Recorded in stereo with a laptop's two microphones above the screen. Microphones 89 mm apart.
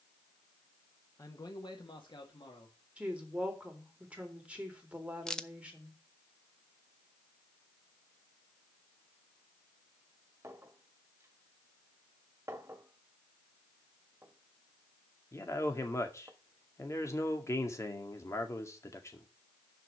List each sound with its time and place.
1.2 s a man speaking: 35° left (ahead or behind), 0.9 m; by 2.8 s 70° left (ahead or behind), 2.5 m
3.0 s a woman speaking: 15° right (ahead or behind), 3.5 m
5.3 s a crack: 10° left (ahead or behind), 0.7 m
10.4 s a clink: 35° right (ahead or behind), 1.0 m
15.3 s a man speaking: 35° left (ahead or behind), 2 m